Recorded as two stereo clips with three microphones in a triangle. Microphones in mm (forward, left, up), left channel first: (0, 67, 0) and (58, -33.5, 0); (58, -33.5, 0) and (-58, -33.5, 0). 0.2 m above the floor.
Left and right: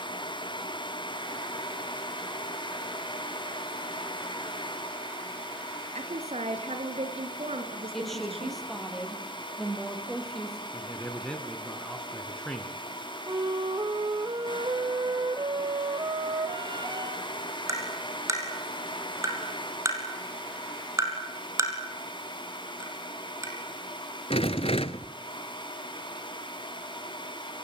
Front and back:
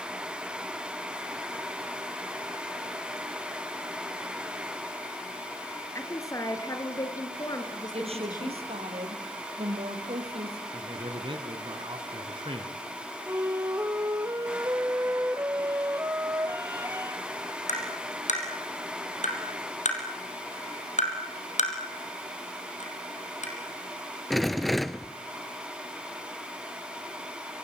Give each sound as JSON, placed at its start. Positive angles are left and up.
{"t": 6.0, "sound": "a woman speaking", "azimuth_deg": -60, "distance_m": 4.0}
{"t": 7.9, "sound": "a woman speaking", "azimuth_deg": -150, "distance_m": 5.5}
{"t": 10.7, "sound": "a man speaking", "azimuth_deg": -160, "distance_m": 2.0}
{"t": 13.3, "sound": "a flute", "azimuth_deg": -110, "distance_m": 1.5}
{"t": 17.7, "sound": "tapping", "azimuth_deg": 5, "distance_m": 4.0}
{"t": 24.3, "sound": "a rattle", "azimuth_deg": 90, "distance_m": 0.8}